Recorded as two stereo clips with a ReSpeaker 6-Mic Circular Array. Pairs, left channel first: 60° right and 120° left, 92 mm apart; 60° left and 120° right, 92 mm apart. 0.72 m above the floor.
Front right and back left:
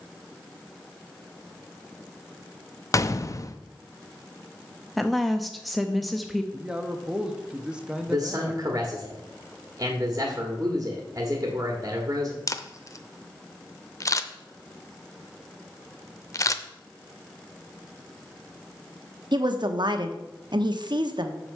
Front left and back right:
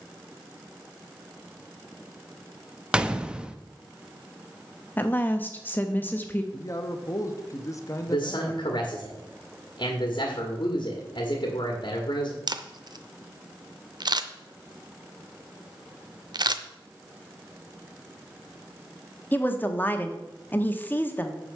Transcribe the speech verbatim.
At last, said Missus Peters, we are opposed to this kind the of sun air. Caresses it, and the zephyr woos it as if it were a bed of roses. He was delighted, and he seized them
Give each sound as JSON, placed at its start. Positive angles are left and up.
{"t": 2.9, "sound": "a gunshot", "azimuth_deg": -50, "distance_m": 0.5}
{"t": 5.0, "sound": "a woman speaking", "azimuth_deg": 35, "distance_m": 0.6}
{"t": 6.5, "sound": "a man speaking", "azimuth_deg": 50, "distance_m": 0.8}
{"t": 8.1, "sound": "a man speaking", "azimuth_deg": 70, "distance_m": 1.5}
{"t": 12.5, "sound": "a camera shutter", "azimuth_deg": -100, "distance_m": 0.5}
{"t": 19.3, "sound": "a woman speaking", "azimuth_deg": 125, "distance_m": 0.9}